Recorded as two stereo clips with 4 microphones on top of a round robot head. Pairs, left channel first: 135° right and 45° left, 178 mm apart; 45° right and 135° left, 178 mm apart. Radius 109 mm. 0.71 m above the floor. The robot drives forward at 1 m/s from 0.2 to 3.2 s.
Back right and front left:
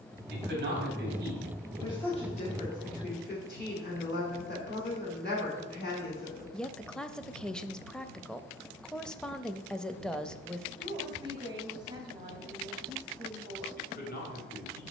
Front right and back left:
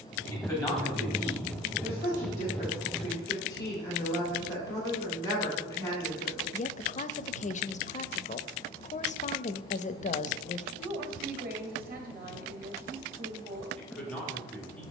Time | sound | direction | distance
0.3 | a man speaking | 25° left | 3 m
1.8 | a woman speaking | 70° right | 2 m
6.5 | a woman speaking | 55° right | 0.5 m
10.8 | a woman speaking | 110° left | 1.6 m
13.8 | a man speaking | 130° right | 1.7 m